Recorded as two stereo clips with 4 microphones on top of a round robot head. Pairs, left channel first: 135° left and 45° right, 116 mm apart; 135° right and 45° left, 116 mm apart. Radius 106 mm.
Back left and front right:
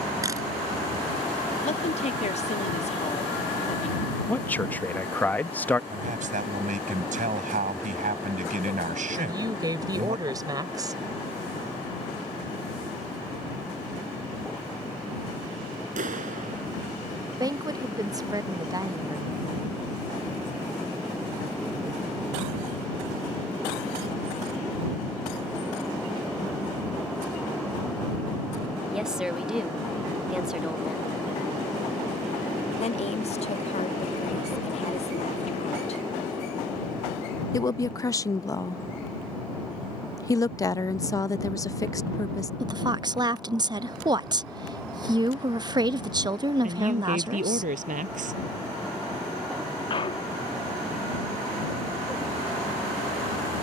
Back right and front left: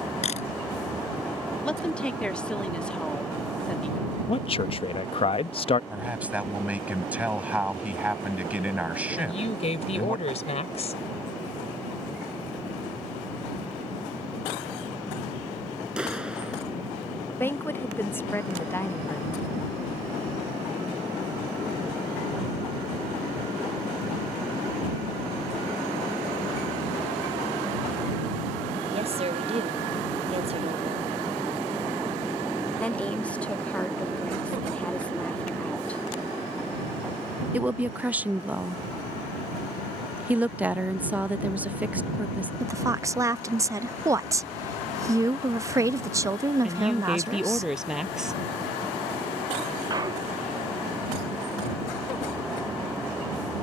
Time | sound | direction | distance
0.2 | a camera shutter | 110° right | ?
1.6 | a woman speaking | 145° left | ?
4.3 | a man speaking | 155° right | ?
5.9 | a man speaking | 35° right | ?
9.2 | a woman speaking | 105° right | ?
16.0 | a clap | 40° right | ?
17.3 | a woman speaking | 80° right | ?
28.9 | a woman speaking | 40° left | ?
32.8 | a woman speaking | 145° left | ?
37.5 | a woman speaking | 110° left | ?
42.6 | a woman speaking | 10° right | ?
46.6 | a woman speaking | 40° right | ?
49.9 | a clunk | 95° left | ?